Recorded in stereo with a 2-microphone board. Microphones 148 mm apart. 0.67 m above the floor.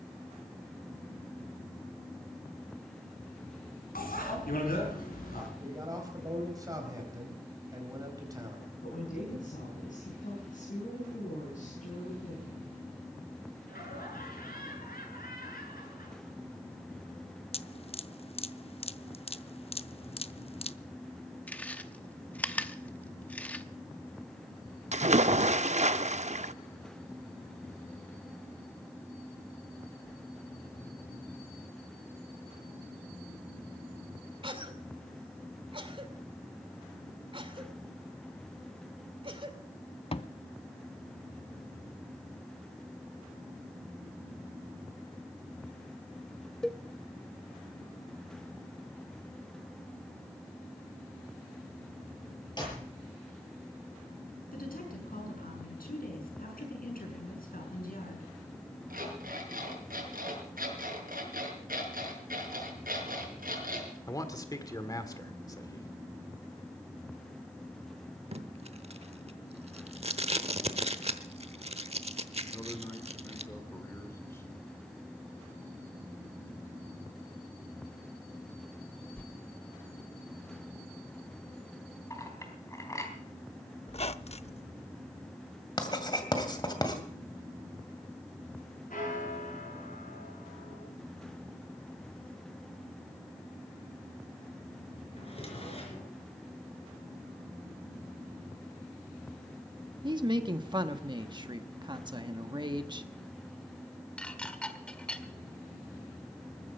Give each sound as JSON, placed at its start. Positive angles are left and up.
{"t": 4.0, "sound": "a bicycle bell", "side_deg": 85, "distance_m": 4.5}
{"t": 5.6, "sound": "a man speaking", "side_deg": -25, "distance_m": 4.0}
{"t": 8.8, "sound": "a woman speaking", "side_deg": 60, "distance_m": 5.5}
{"t": 13.7, "sound": "laughter", "side_deg": 80, "distance_m": 8.0}
{"t": 17.5, "sound": "dripping", "side_deg": 40, "distance_m": 0.6}
{"t": 21.5, "sound": "chewing", "side_deg": 10, "distance_m": 0.9}
{"t": 24.9, "sound": "a splash", "side_deg": -50, "distance_m": 0.5}
{"t": 30.0, "sound": "a whoosh", "side_deg": -15, "distance_m": 3.5}
{"t": 34.4, "sound": "a cough", "side_deg": -35, "distance_m": 2.5}
{"t": 40.1, "sound": "a thud", "side_deg": 40, "distance_m": 0.7}
{"t": 46.6, "sound": "a cowbell", "side_deg": 5, "distance_m": 0.5}
{"t": 52.6, "sound": "a clap", "side_deg": 30, "distance_m": 10.0}
{"t": 54.5, "sound": "a woman speaking", "side_deg": 75, "distance_m": 6.0}
{"t": 58.9, "sound": "an alarm clock", "side_deg": -75, "distance_m": 5.0}
{"t": 64.1, "sound": "a man speaking", "side_deg": 25, "distance_m": 2.0}
{"t": 68.3, "sound": "tape being pulled", "side_deg": -45, "distance_m": 0.9}
{"t": 72.5, "sound": "a man speaking", "side_deg": 15, "distance_m": 2.5}
{"t": 79.2, "sound": "a whoosh", "side_deg": 10, "distance_m": 1.1}
{"t": 82.1, "sound": "a clink", "side_deg": 20, "distance_m": 3.5}
{"t": 83.9, "sound": "a squeak", "side_deg": 45, "distance_m": 0.5}
{"t": 85.8, "sound": "writing", "side_deg": 30, "distance_m": 2.0}
{"t": 88.9, "sound": "a bell", "side_deg": 65, "distance_m": 7.5}
{"t": 95.2, "sound": "a drawer", "side_deg": 40, "distance_m": 4.5}
{"t": 100.0, "sound": "a woman speaking", "side_deg": -30, "distance_m": 1.1}
{"t": 104.2, "sound": "dishes clattering", "side_deg": 5, "distance_m": 1.6}